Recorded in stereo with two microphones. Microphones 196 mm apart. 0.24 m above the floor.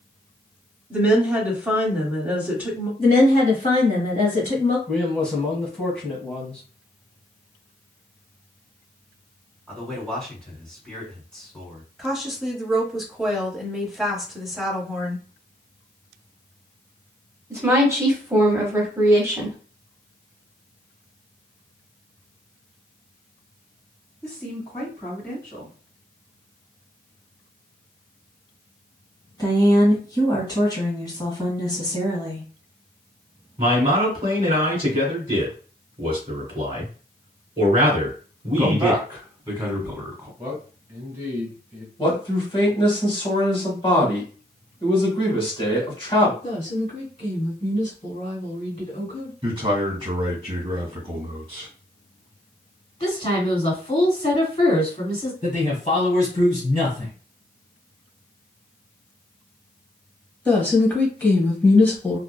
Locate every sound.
0.9 s a woman speaking: 10° right (ahead or behind), 1.3 m
3.0 s a woman speaking: 50° left (ahead or behind), 1.5 m
4.9 s a man speaking: 5° left (ahead or behind), 1.2 m
9.7 s a man speaking: 5° left (ahead or behind), 1.7 m
12.0 s a woman speaking: centre (ahead or behind), 1.1 m
17.5 s a woman speaking: 15° right (ahead or behind), 0.9 m
24.2 s a woman speaking: 15° left (ahead or behind), 1.6 m
29.4 s a woman speaking: 25° left (ahead or behind), 1.5 m
33.6 s a man speaking: 35° right (ahead or behind), 1.1 m
38.6 s a man speaking: 20° right (ahead or behind), 1.1 m
40.4 s a man speaking: 20° right (ahead or behind), 1.7 m
42.0 s a man speaking: 30° left (ahead or behind), 1.2 m
46.4 s a woman speaking: 45° left (ahead or behind), 1.8 m
49.4 s a man speaking: 30° right (ahead or behind), 1.6 m
53.0 s a woman speaking: 35° left (ahead or behind), 2.0 m
55.4 s a man speaking: 45° left (ahead or behind), 1.5 m
60.5 s a woman speaking: 10° left (ahead or behind), 1.0 m